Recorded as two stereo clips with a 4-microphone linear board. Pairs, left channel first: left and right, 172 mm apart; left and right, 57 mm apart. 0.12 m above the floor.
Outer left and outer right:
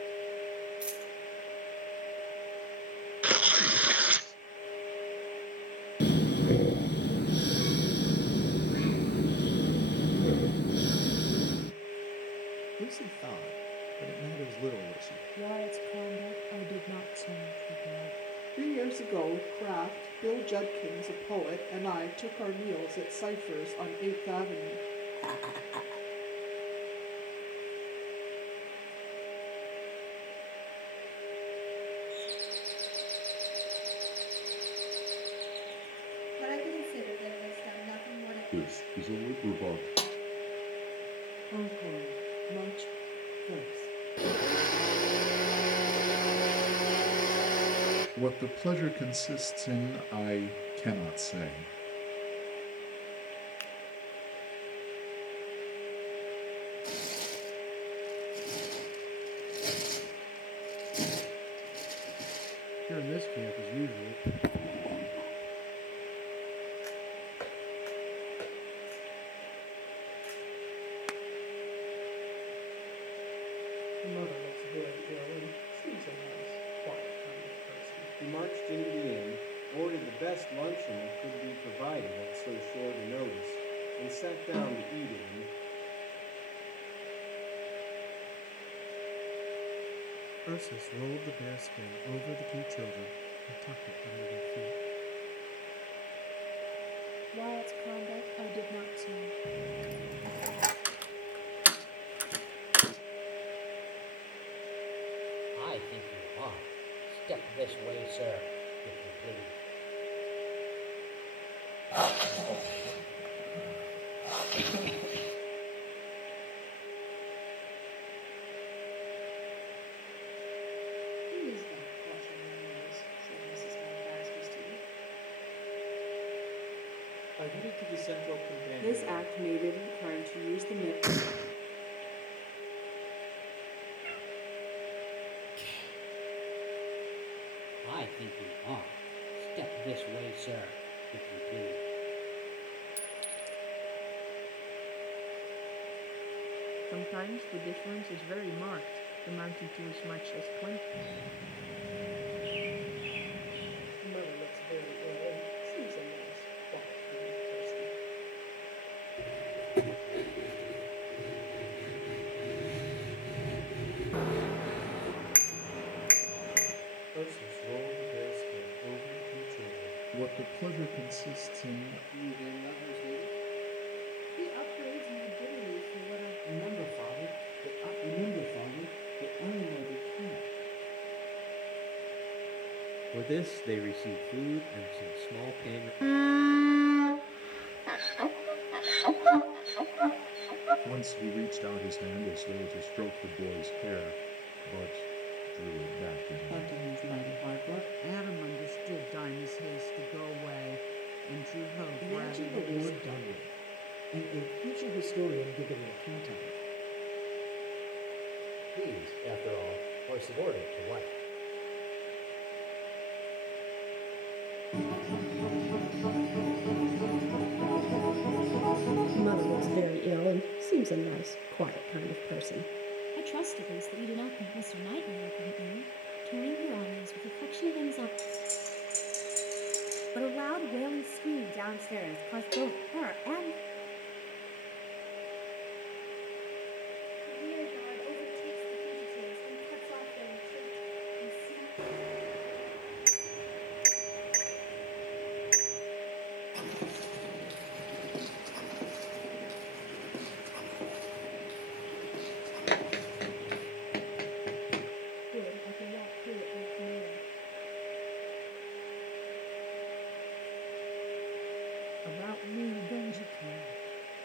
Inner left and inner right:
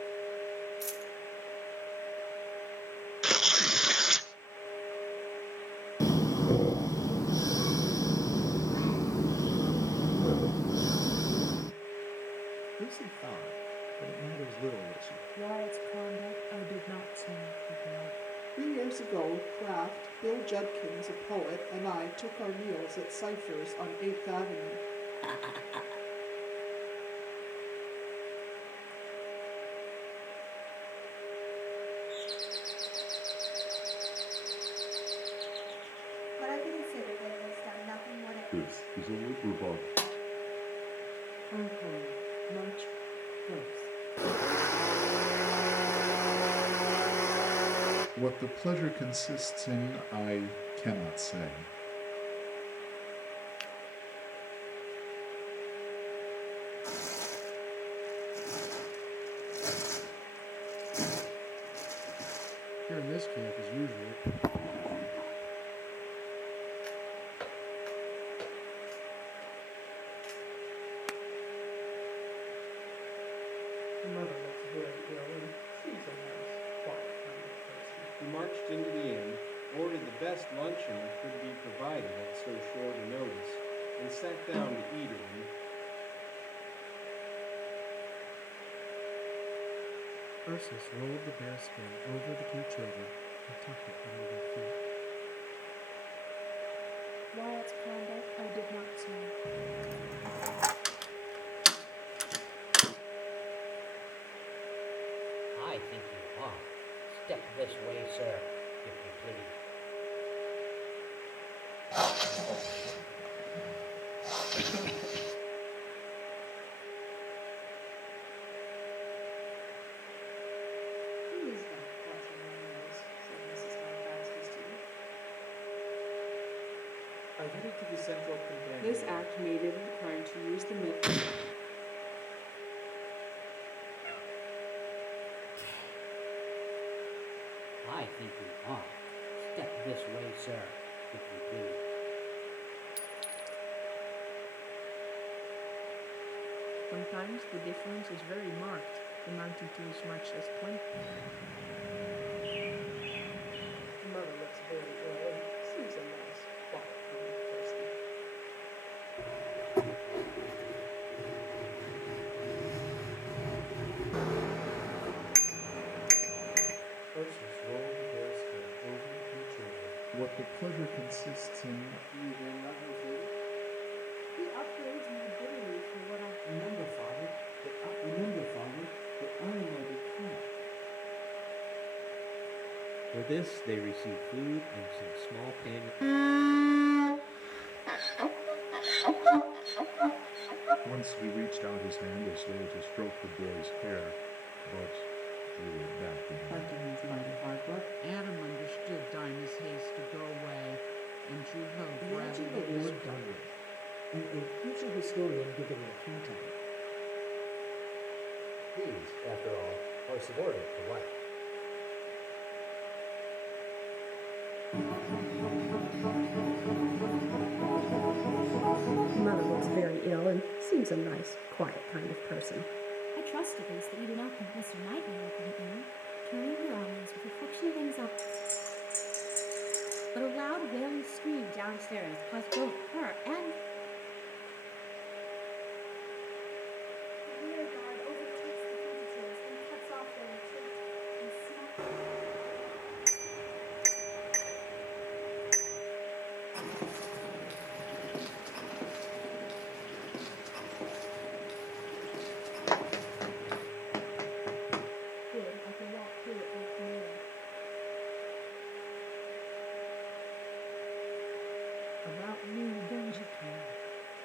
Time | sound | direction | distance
0.8 | a dropped coin | 5° right (ahead or behind) | 4.5 m
3.2 | tearing paper | 10° right (ahead or behind) | 0.8 m
6.0 | breathing | 75° left (ahead or behind) | 0.9 m
12.8 | a man speaking | 25° left (ahead or behind) | 2.5 m
15.4 | a woman speaking | 40° left (ahead or behind) | 1.8 m
18.6 | a woman speaking | 5° left (ahead or behind) | 3.5 m
25.2 | laughter | 20° left (ahead or behind) | 3.5 m
32.1 | a doorbell | 10° right (ahead or behind) | 7.5 m
36.4 | a woman speaking | 55° right (ahead or behind) | 5 m
38.5 | a man speaking | 35° right (ahead or behind) | 3 m
40.0 | a snare drum | 35° left (ahead or behind) | 1.2 m
41.5 | a woman speaking | 30° right (ahead or behind) | 3.5 m
44.2 | a blender | 50° left (ahead or behind) | 1.7 m
48.2 | a man speaking | centre (ahead or behind) | 2.0 m
53.6 | a finger snap | 15° left (ahead or behind) | 0.9 m
56.8 | tearing paper | 55° left (ahead or behind) | 3.5 m
62.9 | a man speaking | 10° left (ahead or behind) | 1.1 m
64.2 | footsteps | 80° left | 0.7 m
71.1 | crushing | 5° right (ahead or behind) | 0.5 m
74.0 | a woman speaking | 30° right (ahead or behind) | 7 m
78.2 | a man speaking | 15° left (ahead or behind) | 3 m
84.5 | a snare drum | 5° left (ahead or behind) | 9 m
90.5 | a man speaking | 20° left (ahead or behind) | 1.2 m
97.3 | a woman speaking | 30° right (ahead or behind) | 2.5 m
99.5 | a dropped coin | 50° right (ahead or behind) | 1.2 m
100.8 | a door slam | 10° right (ahead or behind) | 0.8 m
105.5 | a man speaking | 25° right (ahead or behind) | 4 m
111.9 | breathing | 10° left (ahead or behind) | 3 m
114.5 | a cough | 40° right (ahead or behind) | 8.5 m
121.3 | a woman speaking | 45° right (ahead or behind) | 5 m
127.4 | a man speaking | 45° right (ahead or behind) | 5 m
128.8 | a woman speaking | 10° right (ahead or behind) | 3.5 m
131.0 | an explosion | 15° right (ahead or behind) | 0.5 m
134.0 | a cat meowing | 80° left | 3 m
135.6 | whispering | 55° left (ahead or behind) | 3 m
137.8 | a man speaking | 40° right (ahead or behind) | 3.5 m
143.0 | a clink | 15° right (ahead or behind) | 2.5 m
146.9 | a woman speaking | 5° right (ahead or behind) | 1.1 m
150.9 | a bird | 25° left (ahead or behind) | 10 m
154.0 | a woman speaking | 75° left (ahead or behind) | 6 m
159.2 | cutlery clinking | 80° left | 8 m
164.1 | a bicycle bell | 10° left (ahead or behind) | 4 m
167.1 | a man speaking | 15° right (ahead or behind) | 7.5 m
170.1 | a man speaking | 45° right (ahead or behind) | 2 m
172.1 | a man speaking | 75° left (ahead or behind) | 9.5 m
174.4 | a woman speaking | 65° left (ahead or behind) | 4.5 m
176.4 | a man speaking | 10° left (ahead or behind) | 7 m
178.0 | a man speaking | 45° left (ahead or behind) | 3.5 m
183.1 | a man speaking | centre (ahead or behind) | 1.5 m
186.0 | a shout | 5° right (ahead or behind) | 1.9 m
190.8 | a man speaking | 25° right (ahead or behind) | 1.6 m
196.5 | a woman speaking | 40° right (ahead or behind) | 3.5 m
198.0 | a woman speaking | 15° right (ahead or behind) | 1.4 m
202.0 | a man speaking | 50° right (ahead or behind) | 3 m
208.8 | a man speaking | 55° right (ahead or behind) | 3.5 m
214.7 | a guitar | 25° left (ahead or behind) | 6.5 m
219.2 | a woman speaking | 45° right (ahead or behind) | 1.7 m
223.2 | a woman speaking | 35° left (ahead or behind) | 2.5 m
228.2 | cutlery clinking | 35° left (ahead or behind) | 5 m
230.2 | a woman speaking | 10° left (ahead or behind) | 2.5 m
232.5 | a bell | 70° left (ahead or behind) | 2.0 m
237.3 | a woman speaking | 40° left (ahead or behind) | 9.5 m
241.8 | a bicycle bell | 55° right (ahead or behind) | 5 m
246.5 | footsteps | 45° right (ahead or behind) | 5 m
252.7 | running footsteps | 85° left | 1.5 m
255.3 | a woman speaking | 55° left (ahead or behind) | 3.5 m
262.1 | a woman speaking | 20° left (ahead or behind) | 1.9 m